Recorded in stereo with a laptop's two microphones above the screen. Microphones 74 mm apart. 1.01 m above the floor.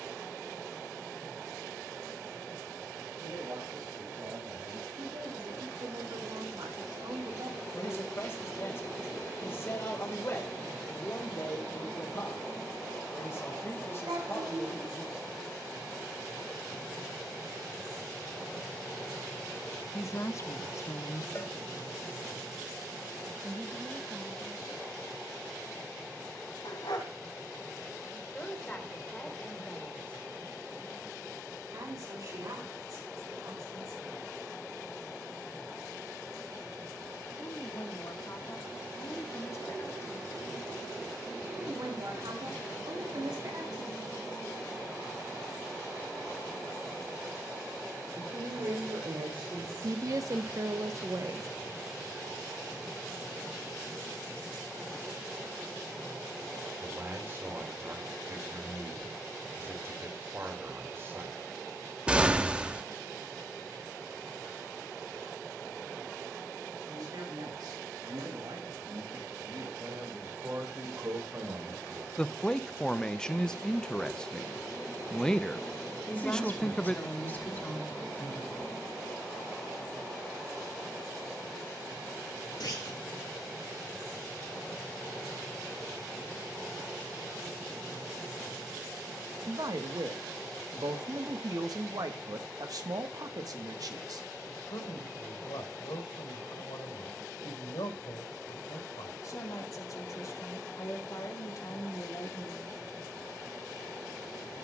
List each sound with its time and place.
3.2 s a man speaking: 70° right (ahead or behind), 6 m; by 4.9 s 80° right, 4.5 m
5.0 s a woman speaking: 85° right, 3 m
7.7 s a man speaking: 35° left (ahead or behind), 4 m
14.1 s a child speaking: 75° right (ahead or behind), 2.0 m
19.9 s a woman speaking: 45° left (ahead or behind), 0.9 m
21.4 s a cowbell: 35° left (ahead or behind), 1.9 m
23.4 s a woman speaking: 20° right (ahead or behind), 0.6 m
26.6 s a dog barking: 75° left (ahead or behind), 2.5 m
28.1 s a woman speaking: 15° left (ahead or behind), 4 m
31.7 s a woman speaking: 70° right (ahead or behind), 4 m
37.4 s a woman speaking: 40° left (ahead or behind), 1.6 m
41.5 s a woman speaking: 75° right (ahead or behind), 7 m
48.1 s a woman speaking: 70° right (ahead or behind), 3 m
49.8 s a woman speaking: 50° right (ahead or behind), 0.7 m
56.8 s a man speaking: 35° right (ahead or behind), 2 m
62.1 s an explosion: 15° right (ahead or behind), 0.8 m
66.9 s a man speaking: 70° right (ahead or behind), 6 m
69.8 s a man speaking: 45° right (ahead or behind), 4 m
72.2 s a man speaking: 10° left (ahead or behind), 0.5 m
76.1 s a woman speaking: 25° left (ahead or behind), 4.5 m
82.6 s a clunk: 85° left, 2.5 m
89.5 s a man speaking: 60° right (ahead or behind), 1.3 m
94.4 s a man speaking: 80° left, 4 m
99.2 s a woman speaking: 50° left (ahead or behind), 2.5 m